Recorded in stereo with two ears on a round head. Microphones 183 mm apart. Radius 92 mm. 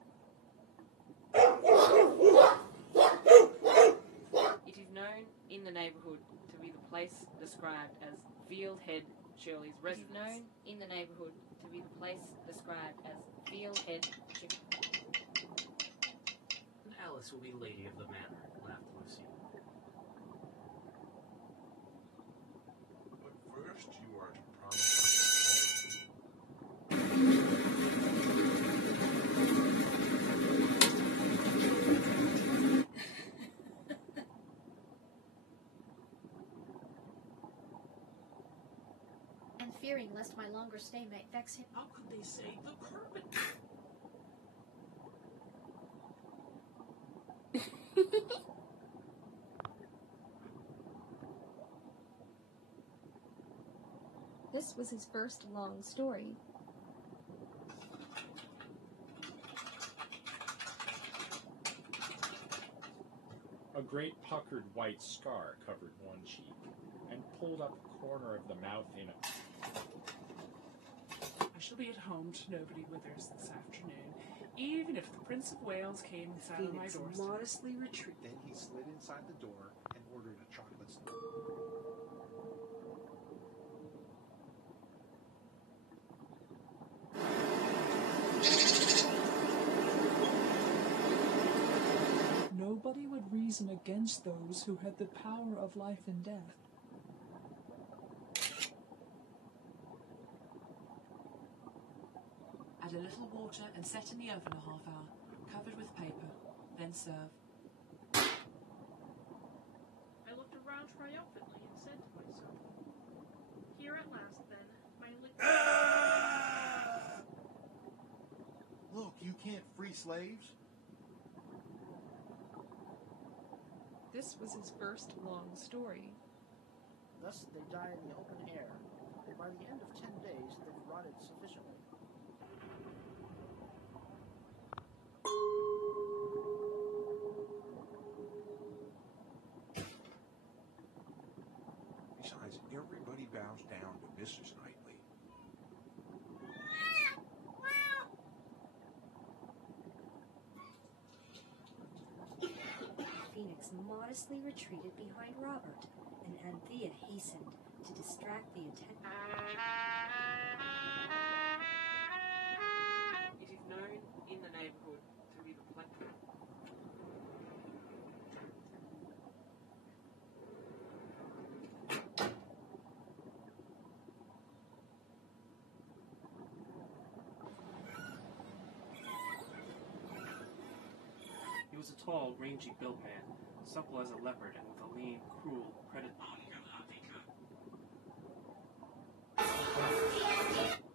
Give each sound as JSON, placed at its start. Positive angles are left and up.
{"t": 1.3, "sound": "a dog barking", "side_deg": -25, "distance_m": 0.8}
{"t": 4.7, "sound": "a woman speaking", "side_deg": -25, "distance_m": 0.9}
{"t": 9.9, "sound": "a woman speaking", "side_deg": 25, "distance_m": 0.8}
{"t": 13.5, "sound": "cutlery clinking", "side_deg": -15, "distance_m": 0.8}
{"t": 16.8, "sound": "a man speaking", "side_deg": 25, "distance_m": 1.9}
{"t": 23.2, "sound": "a man speaking", "side_deg": -60, "distance_m": 1.9}
{"t": 24.7, "sound": "a bell", "side_deg": 15, "distance_m": 1.6}
{"t": 26.9, "sound": "dishes clattering", "side_deg": 55, "distance_m": 0.6}
{"t": 32.9, "sound": "a giggle", "side_deg": 55, "distance_m": 1.3}
{"t": 39.6, "sound": "a woman speaking", "side_deg": -50, "distance_m": 1.1}
{"t": 41.7, "sound": "a woman speaking", "side_deg": 60, "distance_m": 1.1}
{"t": 43.3, "sound": "a hiss", "side_deg": 75, "distance_m": 0.5}
{"t": 47.5, "sound": "a giggle", "side_deg": 10, "distance_m": 0.6}
{"t": 54.5, "sound": "a woman speaking", "side_deg": 20, "distance_m": 0.5}
{"t": 57.7, "sound": "typing on a keyboard", "side_deg": 15, "distance_m": 0.9}
{"t": 63.7, "sound": "a man speaking", "side_deg": -30, "distance_m": 0.6}
{"t": 69.2, "sound": "a rattle", "side_deg": 0, "distance_m": 1.4}
{"t": 71.5, "sound": "a woman speaking", "side_deg": -45, "distance_m": 1.4}
{"t": 76.3, "sound": "a woman speaking", "side_deg": -40, "distance_m": 1.4}
{"t": 78.2, "sound": "a man speaking", "side_deg": -5, "distance_m": 0.9}
{"t": 81.1, "sound": "a clink", "side_deg": 25, "distance_m": 0.8}
{"t": 87.1, "sound": "a bird", "side_deg": -75, "distance_m": 1.2}
{"t": 92.5, "sound": "a woman speaking", "side_deg": -25, "distance_m": 0.7}
{"t": 98.3, "sound": "a camera shutter", "side_deg": -25, "distance_m": 0.5}
{"t": 102.8, "sound": "a woman speaking", "side_deg": -70, "distance_m": 2.0}
{"t": 108.1, "sound": "a gunshot", "side_deg": -20, "distance_m": 0.7}
{"t": 110.2, "sound": "a woman speaking", "side_deg": 50, "distance_m": 0.8}
{"t": 115.4, "sound": "a shout", "side_deg": -55, "distance_m": 1.9}
{"t": 118.9, "sound": "a man speaking", "side_deg": 10, "distance_m": 0.8}
{"t": 124.1, "sound": "a woman speaking", "side_deg": -40, "distance_m": 0.6}
{"t": 127.2, "sound": "a man speaking", "side_deg": -30, "distance_m": 0.6}
{"t": 132.4, "sound": "an explosion", "side_deg": -80, "distance_m": 1.8}
{"t": 135.2, "sound": "a clink", "side_deg": 10, "distance_m": 0.7}
{"t": 139.8, "sound": "a thud", "side_deg": 35, "distance_m": 1.1}
{"t": 142.2, "sound": "a man speaking", "side_deg": -15, "distance_m": 0.8}
{"t": 145.3, "sound": "a cat meowing", "side_deg": 70, "distance_m": 0.7}
{"t": 150.6, "sound": "a cough", "side_deg": 30, "distance_m": 0.9}
{"t": 153.1, "sound": "a woman speaking", "side_deg": -35, "distance_m": 1.3}
{"t": 159.0, "sound": "a trumpet", "side_deg": -75, "distance_m": 1.8}
{"t": 163.4, "sound": "a woman speaking", "side_deg": -15, "distance_m": 1.0}
{"t": 165.9, "sound": "a sliding door", "side_deg": 45, "distance_m": 0.8}
{"t": 172.2, "sound": "a door slam", "side_deg": -35, "distance_m": 1.2}
{"t": 177.4, "sound": "a squeak", "side_deg": -65, "distance_m": 0.8}
{"t": 181.7, "sound": "a man speaking", "side_deg": -40, "distance_m": 1.2}
{"t": 186.2, "sound": "whispering", "side_deg": 15, "distance_m": 2.0}
{"t": 189.4, "sound": "a bell", "side_deg": -45, "distance_m": 1.6}